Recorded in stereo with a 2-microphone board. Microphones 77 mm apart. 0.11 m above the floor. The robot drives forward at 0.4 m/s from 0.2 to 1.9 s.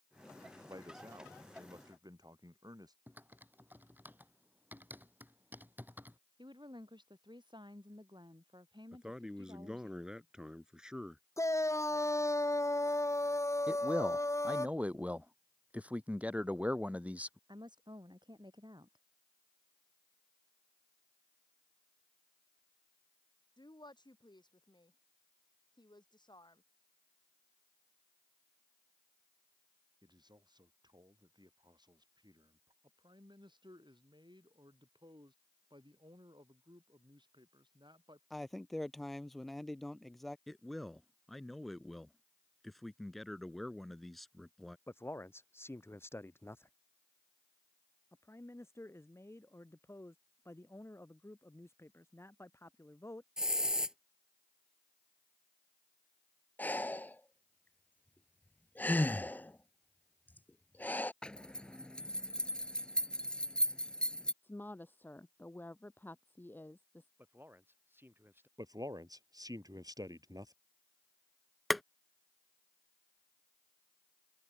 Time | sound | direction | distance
0.7 | a man speaking | 55° right (ahead or behind) | ?
3.1 | typing on a keyboard | 25° right (ahead or behind) | ?
6.4 | a woman speaking | 80° right | ?
8.9 | a man speaking | 10° right (ahead or behind) | ?
11.4 | a shout | 40° left (ahead or behind) | ?
13.7 | a man speaking | 20° right (ahead or behind) | ?
17.5 | a woman speaking | 75° right (ahead or behind) | ?
23.6 | a woman speaking | 75° left (ahead or behind) | ?
30.0 | a man speaking | 65° right (ahead or behind) | ?
32.8 | a man speaking | 80° right | ?
38.3 | a man speaking | 5° left (ahead or behind) | ?
40.5 | a man speaking | 5° left (ahead or behind) | ?
44.9 | a man speaking | 30° left (ahead or behind) | ?
48.1 | a man speaking | 35° left (ahead or behind) | ?
53.4 | a hiss | 10° right (ahead or behind) | ?
56.6 | breathing | 20° left (ahead or behind) | ?
61.2 | a zipper | 15° left (ahead or behind) | ?
64.4 | a woman speaking | 25° left (ahead or behind) | ?
67.2 | a man speaking | 25° right (ahead or behind) | ?
68.6 | a man speaking | 55° right (ahead or behind) | ?
71.7 | boiling | centre (ahead or behind) | ?